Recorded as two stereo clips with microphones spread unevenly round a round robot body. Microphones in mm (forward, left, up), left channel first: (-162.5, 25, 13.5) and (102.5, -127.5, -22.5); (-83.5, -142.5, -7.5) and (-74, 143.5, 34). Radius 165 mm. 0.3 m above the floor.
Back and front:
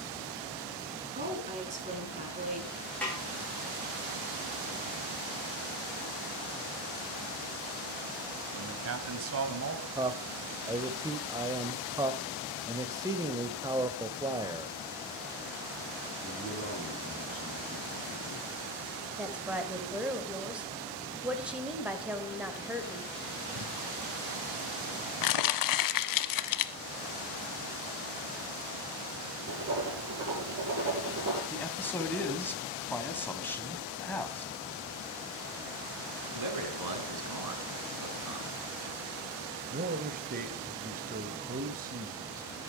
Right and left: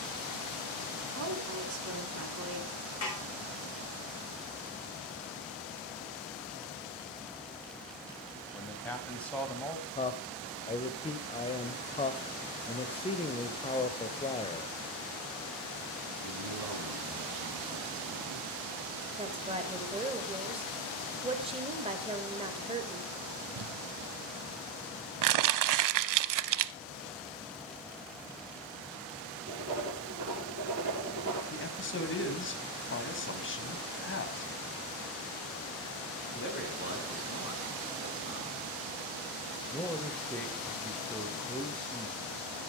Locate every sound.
1.1 s a woman speaking: 35° left, 3.5 m
3.0 s a snare drum: 125° right, 9.5 m
8.5 s a man speaking: 15° right, 1.7 m
9.9 s a man speaking: 80° right, 0.9 m
16.2 s a man speaking: 80° left, 3 m
19.2 s a woman speaking: 30° left, 1.5 m
23.6 s crumpling: 110° left, 0.7 m
29.5 s writing: 25° left, 7.5 m
31.5 s a man speaking: 125° right, 2 m
36.3 s a man speaking: 40° right, 4 m
39.7 s a man speaking: 20° right, 1.0 m